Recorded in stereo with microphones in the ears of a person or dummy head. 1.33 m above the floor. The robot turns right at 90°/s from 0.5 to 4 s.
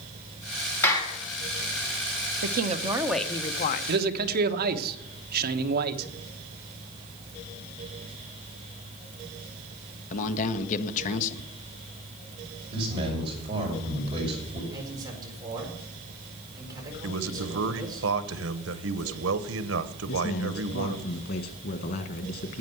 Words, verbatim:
The King of Norway, he replied. It is a country of ice, shining white. Come on down and give him a trouncing. This man was far from the place. nineteen seventy-four. It was a diverting thought to him that he was wealthy enough to buy every one from the place where the latter had disappeared.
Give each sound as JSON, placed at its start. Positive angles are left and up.
{"t": 0.8, "sound": "a clap", "azimuth_deg": 10, "distance_m": 1.9}
{"t": 2.4, "sound": "a woman speaking", "azimuth_deg": -70, "distance_m": 1.0}
{"t": 3.9, "sound": "a man speaking", "side_deg": -70, "distance_m": 1.3}
{"t": 10.1, "sound": "a man speaking", "side_deg": 45, "distance_m": 1.1}
{"t": 12.7, "sound": "a man speaking", "side_deg": -35, "distance_m": 6.5}
{"t": 14.7, "sound": "a man speaking", "side_deg": -25, "distance_m": 4.5}
{"t": 17.0, "sound": "a man speaking", "side_deg": -75, "distance_m": 1.2}
{"t": 20.1, "sound": "a man speaking", "side_deg": 55, "distance_m": 1.8}